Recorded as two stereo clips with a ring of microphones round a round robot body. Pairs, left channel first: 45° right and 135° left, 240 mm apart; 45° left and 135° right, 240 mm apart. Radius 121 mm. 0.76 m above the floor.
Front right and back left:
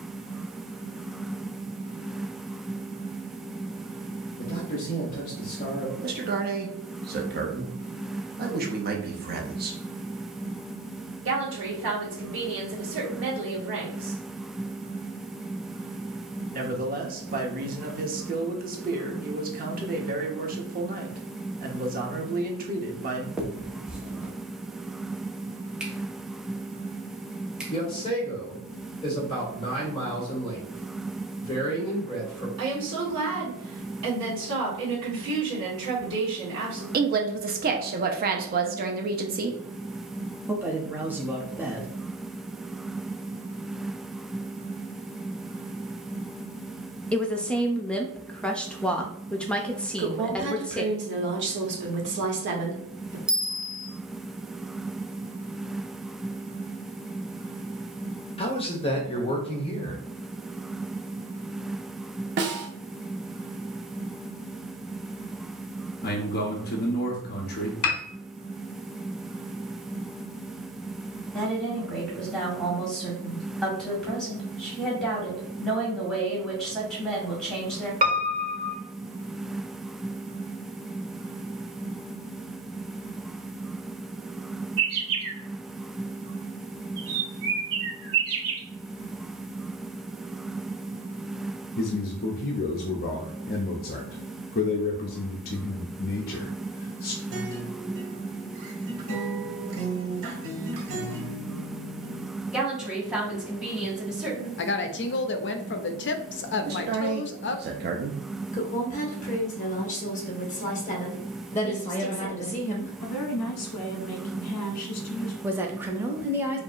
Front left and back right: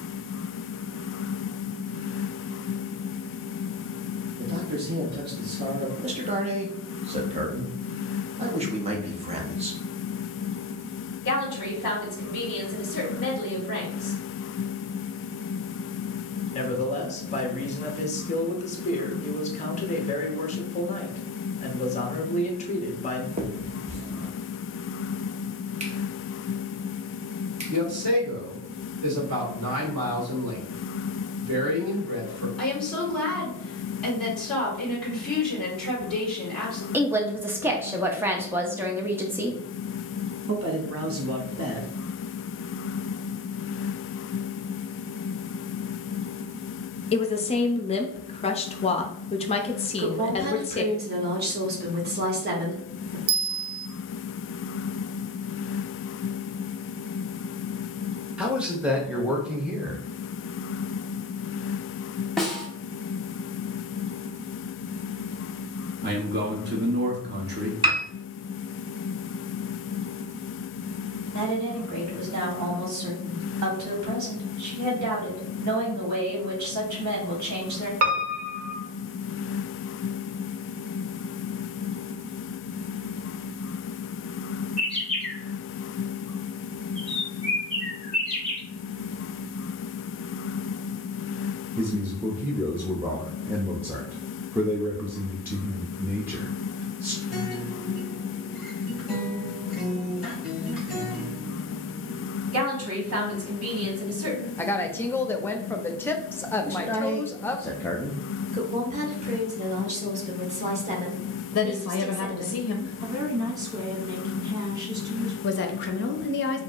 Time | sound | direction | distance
4.4 | a man speaking | 90° right | 1.2 m
6.0 | a man speaking | 170° left | 0.9 m
11.2 | a woman speaking | 95° left | 1.7 m
16.5 | a man speaking | 95° left | 1.0 m
23.4 | a finger snap | 145° right | 0.8 m
27.7 | a man speaking | 115° right | 2 m
32.6 | a woman speaking | 130° left | 2 m
36.9 | a woman speaking | 150° left | 0.7 m
40.5 | a man speaking | 145° right | 1.2 m
47.1 | a woman speaking | 35° left | 0.6 m
50.0 | a woman speaking | 175° left | 1.3 m
53.3 | a bell | 140° right | 0.8 m
58.4 | a man speaking | 55° right | 0.9 m
62.4 | a snare drum | 135° left | 1.0 m
66.0 | a man speaking | 90° right | 0.8 m
67.8 | a piano | 60° right | 1.3 m
71.3 | a woman speaking | 135° right | 1.9 m
78.0 | a piano | 165° right | 1.2 m
84.8 | a bird | 130° left | 1.7 m
91.8 | a man speaking | 60° right | 0.6 m
97.3 | a guitar | 135° left | 1.6 m
102.5 | a woman speaking | 140° right | 1.9 m
104.6 | a woman speaking | 35° right | 0.5 m
106.6 | a man speaking | 120° left | 0.5 m
108.5 | a woman speaking | 90° right | 1.2 m
111.5 | a woman speaking | 35° left | 0.6 m
113.0 | a woman speaking | 60° right | 1.4 m
115.4 | a woman speaking | 55° left | 0.7 m